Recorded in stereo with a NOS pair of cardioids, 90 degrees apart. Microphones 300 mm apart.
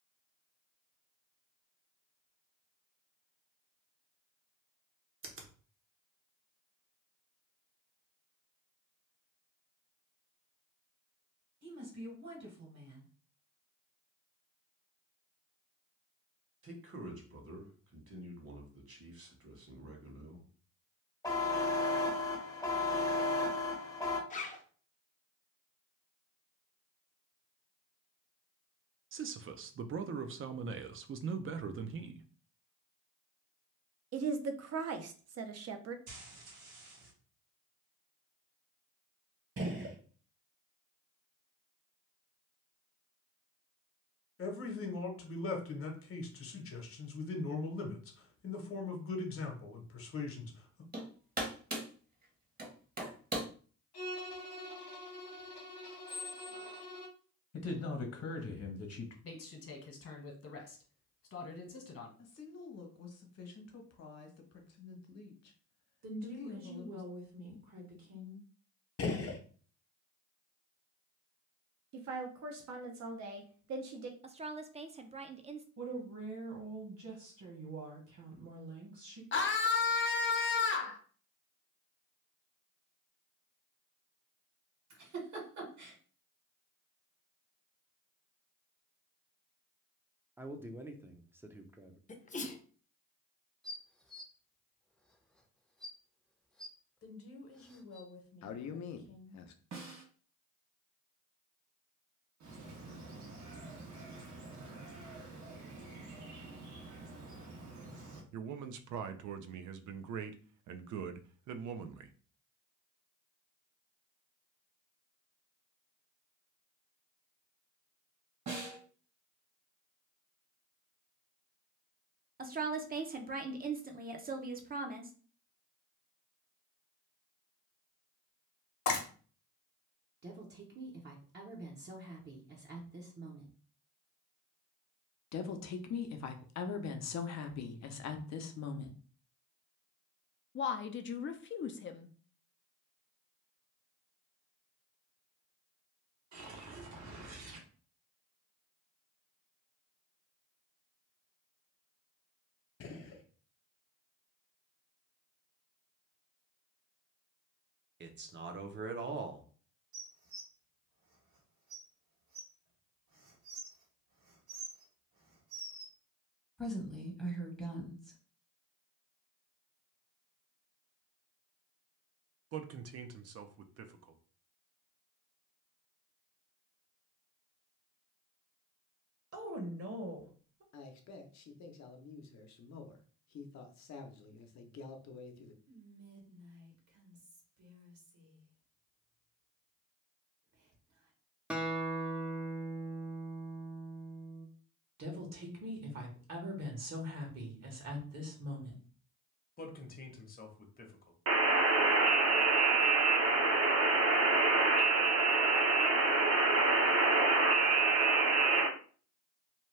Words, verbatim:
He must be a wonderful man. Take courage, brother, continued one of the chiefs, addressing Ragueneau. Sisyphus, the brother of Salmoneus, was no better than he. It is the Christ, said a shepherd. Everything ought to be left in that case to suggestions within normal limits, in the form of good example and persuasions. It did not occur to him that she... Bates should take his turn with the rest. Stoddard insisted on it. A single look was sufficient to apprise the pretended leech. Then do as you will with me, cried the king. She filed correspondence all day, then she did... Australis' face had brightened instantly. What a rare old jester you are, Count Marlanx. She... Ah! I will do anything, said Hoopdriver. Then do as you will with me. How do you mean? asked. Your woman's pride towards me has been great and good and womanly. Australis' face had brightened instantly at Sylvia's promise. Devil take me if I've ever been so happy as at this moment. Devil take me if I've ever been so happy as at this moment. Why did you refuse him? It's not over at all. Presently, I heard guns. Blood contained himself with difficulty. Oh, no. I expect she thinks I'll amuse her some more, he thought savagely as they galloped away through the... Midnight conspiracy. Devil take me if I've ever been so happy as at this moment. Blood contained himself with difficulty.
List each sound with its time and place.
5.2 s a finger snap: 45° right, 0.9 m
11.6 s a woman speaking: 60° right, 1.6 m
16.6 s a man speaking: 45° right, 1.3 m
21.2 s a buzzer: 10° left, 0.7 m
24.3 s a zipper: 25° left, 0.6 m
29.1 s a man speaking: 40° right, 0.5 m
34.1 s a woman speaking: 50° right, 0.6 m
36.1 s frying: 65° right, 1.1 m
39.6 s a gunshot: 45° right, 1.1 m
44.4 s a man speaking: 45° left, 1.0 m
50.9 s hammering: 30° right, 1.0 m
53.9 s a violin: 55° left, 1.1 m
56.1 s a squeak: 55° right, 1.1 m
57.5 s a man speaking: 50° left, 1.1 m
59.2 s a man speaking: 50° left, 1.2 m
62.2 s a woman speaking: 55° left, 1.1 m
66.0 s a woman speaking: 60° right, 1.2 m
69.0 s a gunshot: 45° left, 0.8 m
71.9 s a woman speaking: 60° right, 0.7 m
74.2 s a woman speaking: 20° right, 0.5 m
75.8 s a woman speaking: 60° right, 1.6 m
79.3 s a scream: 40° left, 0.8 m
84.9 s a giggle: 65° right, 1.6 m
90.4 s a man speaking: 5° right, 0.5 m
92.1 s a sneeze: 25° left, 0.7 m
93.6 s dishes clattering: straight ahead, 0.7 m
97.0 s a woman speaking: 50° left, 1.0 m
98.4 s a man speaking: 65° left, 0.6 m
99.7 s a snare drum: 60° right, 1.6 m
102.4 s a bird: 65° right, 1.0 m
108.3 s a man speaking: 70° right, 0.5 m
118.5 s a snare drum: 55° right, 1.6 m
122.4 s a woman speaking: 30° right, 0.6 m
128.9 s frying: 65° left, 0.9 m
130.2 s a woman speaking: 35° right, 0.7 m
135.3 s a woman speaking: 60° left, 0.7 m
140.6 s a woman speaking: 40° left, 0.5 m
146.3 s a whoosh: 65° right, 1.1 m
152.8 s a gunshot: 45° left, 0.7 m
158.0 s a man speaking: 35° right, 0.7 m
159.9 s dishes clattering: 70° right, 1.3 m
166.6 s a woman speaking: straight ahead, 0.9 m
172.5 s a man speaking: 50° right, 0.6 m
179.3 s a woman speaking: 50° right, 1.2 m
180.7 s a man speaking: 60° left, 0.8 m
185.7 s whispering: 65° right, 1.4 m
191.5 s a guitar: 5° right, 0.5 m
195.0 s a woman speaking: 55° right, 1.2 m
199.6 s a man speaking: 30° left, 0.9 m
201.3 s a buzzer: 50° right, 0.9 m